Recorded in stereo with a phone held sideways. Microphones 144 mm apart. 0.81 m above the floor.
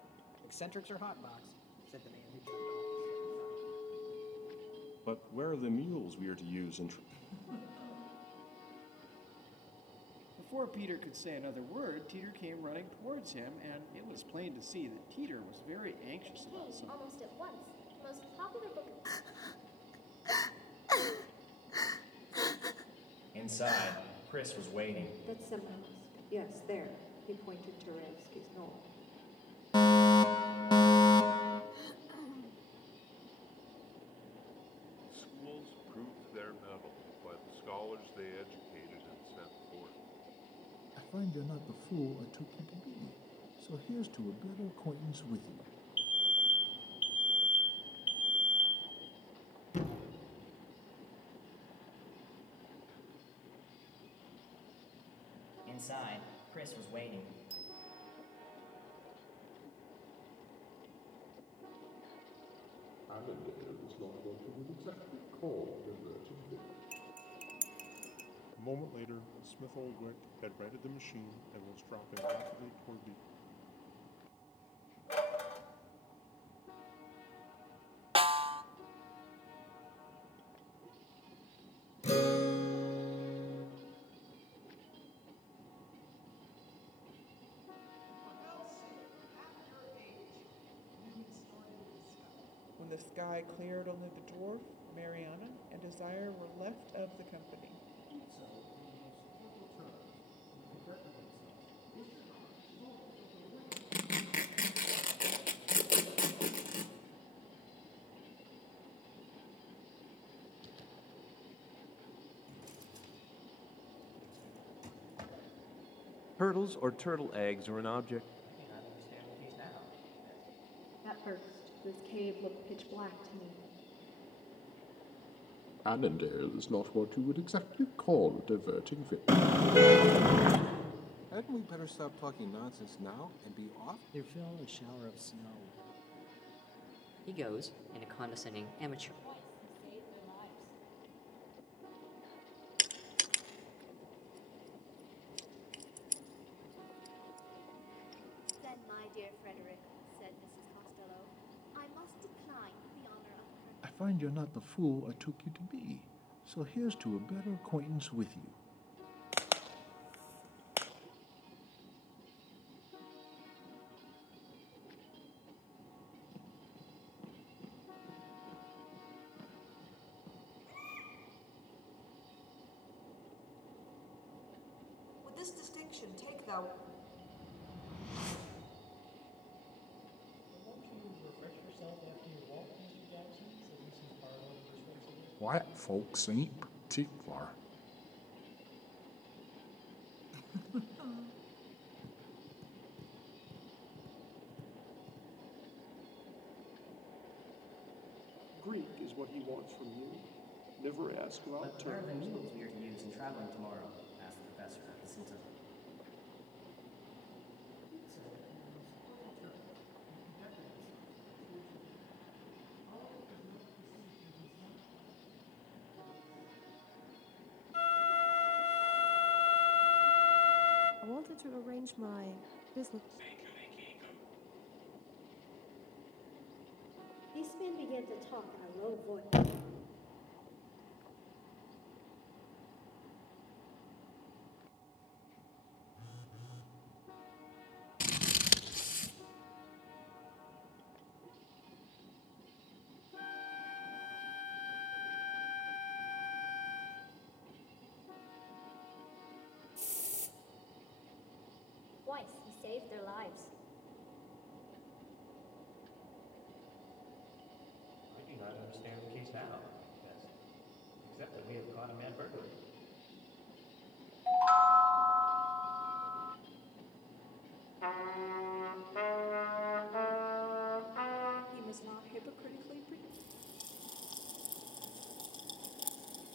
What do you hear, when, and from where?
0.4 s a man speaking: 45° left (ahead or behind), 0.9 m; by 3.5 s 10° left (ahead or behind), 3.5 m
2.5 s a clink: 25° left (ahead or behind), 1.5 m
5.1 s a man speaking: 55° left (ahead or behind), 0.8 m
7.1 s a giggle: 85° left, 8.5 m
10.4 s a man speaking: 60° right (ahead or behind), 1.0 m
16.2 s a woman speaking: 5° right (ahead or behind), 3.5 m
19.1 s crying: 25° left (ahead or behind), 0.5 m
23.3 s a man speaking: 70° left (ahead or behind), 4.5 m
25.3 s a woman speaking: 55° left (ahead or behind), 3 m
29.7 s a fire alarm: 30° left (ahead or behind), 1.8 m
31.7 s throat clearing: 30° left (ahead or behind), 1.0 m
35.1 s a man speaking: 10° left (ahead or behind), 1.2 m
41.0 s a man speaking: 30° left (ahead or behind), 0.8 m
46.0 s a fire alarm: 35° left (ahead or behind), 2 m
49.7 s a thud: 60° left (ahead or behind), 4 m
55.7 s a man speaking: 75° left (ahead or behind), 4.5 m
57.5 s a bicycle bell: 45° right (ahead or behind), 7 m
63.1 s a man speaking: 40° left (ahead or behind), 3 m
66.9 s cutlery clinking: 75° right (ahead or behind), 0.6 m
68.6 s a man speaking: 60° left (ahead or behind), 0.7 m
72.2 s dishes clattering: 55° left (ahead or behind), 2.5 m
78.2 s a snare drum: 45° right (ahead or behind), 0.6 m
82.0 s a guitar: 55° left (ahead or behind), 4 m
88.2 s a woman speaking: 20° right (ahead or behind), 8.5 m
92.8 s a woman speaking: 65° right (ahead or behind), 1.0 m
98.0 s a man speaking: 35° left (ahead or behind), 9 m
101.9 s a woman speaking: 85° left, 9 m
103.7 s tearing paper: 80° left, 1.7 m
110.6 s tapping: 45° right (ahead or behind), 5.5 m
112.5 s a drawer: 30° right (ahead or behind), 4 m
116.4 s a man speaking: 5° left (ahead or behind), 0.5 m
118.4 s a man speaking: 20° left (ahead or behind), 5.5 m
121.0 s a woman speaking: 65° left (ahead or behind), 2 m
125.8 s a man speaking: 40° left (ahead or behind), 0.7 m
129.3 s a car horn: 20° right (ahead or behind), 3 m
131.3 s a man speaking: 30° left (ahead or behind), 0.7 m
134.1 s a man speaking: 5° left (ahead or behind), 1.0 m
137.3 s a man speaking: centre (ahead or behind), 1.6 m
139.2 s a woman speaking: 50° left (ahead or behind), 5.5 m
142.8 s crushing: 75° right (ahead or behind), 1.0 m
148.6 s a woman speaking: 75° left (ahead or behind), 1.8 m
153.8 s a man speaking: 5° right (ahead or behind), 0.5 m
159.3 s a crack: 15° right (ahead or behind), 0.9 m
166.3 s footsteps: 55° left (ahead or behind), 5 m
170.7 s a baby crying: 90° left, 7 m
175.2 s a woman speaking: 40° left (ahead or behind), 3 m
176.8 s a whoosh: 5° left (ahead or behind), 5 m
180.5 s a man speaking: 45° left (ahead or behind), 5.5 m
185.4 s a man speaking: 20° left (ahead or behind), 0.7 m
190.3 s a giggle: 25° right (ahead or behind), 1.7 m
192.0 s tapping: 50° right (ahead or behind), 3 m
198.5 s a man speaking: 50° right (ahead or behind), 1.5 m
201.6 s a man speaking: 5° right (ahead or behind), 5.5 m
207.8 s a man speaking: 55° left (ahead or behind), 9.5 m
212.9 s a woman speaking: 60° left (ahead or behind), 7.5 m
217.7 s a flute: 50° left (ahead or behind), 1.2 m
221.0 s a woman speaking: 15° right (ahead or behind), 0.5 m
223.1 s whispering: 55° left (ahead or behind), 2.5 m
227.3 s a woman speaking: 60° left (ahead or behind), 3 m
229.3 s a thud: 55° left (ahead or behind), 0.9 m
235.9 s a phone buzzing: 45° left (ahead or behind), 2.5 m
238.0 s scissors: 80° left, 1.4 m
243.2 s a flute: 70° left (ahead or behind), 0.9 m
249.8 s a hiss: 55° right (ahead or behind), 1.5 m
252.1 s a woman speaking: 15° left (ahead or behind), 3 m
258.1 s a man speaking: 35° right (ahead or behind), 5 m
264.3 s a chime: 10° right (ahead or behind), 0.6 m
267.8 s a trumpet: 65° left (ahead or behind), 4 m
271.5 s a woman speaking: 70° left (ahead or behind), 2.5 m
273.1 s a pop: 35° left (ahead or behind), 3 m